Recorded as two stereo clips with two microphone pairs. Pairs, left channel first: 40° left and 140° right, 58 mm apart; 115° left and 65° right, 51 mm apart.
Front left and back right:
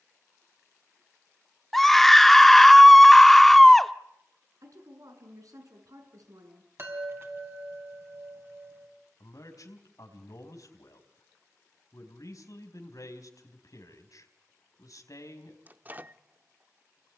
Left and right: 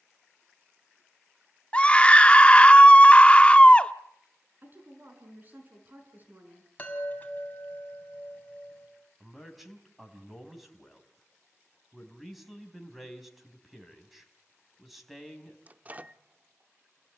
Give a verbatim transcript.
I took a walk in your Central Park this morning. A merchant of enormous wealth, who had recently been raised to the peerage, was staying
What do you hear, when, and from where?
1.7 s a scream: 110° left, 0.7 m
4.6 s a woman speaking: 120° right, 5.5 m
6.8 s a chime: 175° left, 3.5 m
9.2 s a man speaking: 25° left, 4 m
15.7 s a microwave: 95° right, 0.8 m